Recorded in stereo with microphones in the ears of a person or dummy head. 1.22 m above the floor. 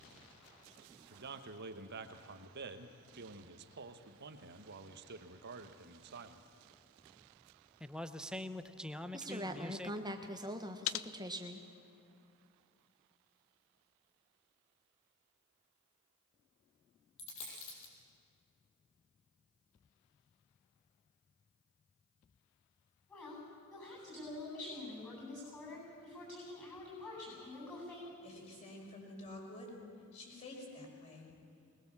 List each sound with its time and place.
1.1 s a man speaking: 55° right (ahead or behind), 1.1 m
7.8 s a man speaking: 5° right (ahead or behind), 0.8 m
9.1 s a woman speaking: 20° right (ahead or behind), 1.3 m
10.9 s typing on a keyboard: 70° left (ahead or behind), 0.7 m
17.2 s a dropped coin: 70° left (ahead or behind), 6 m
23.1 s a woman speaking: 10° left (ahead or behind), 10 m
28.2 s a woman speaking: 40° left (ahead or behind), 6 m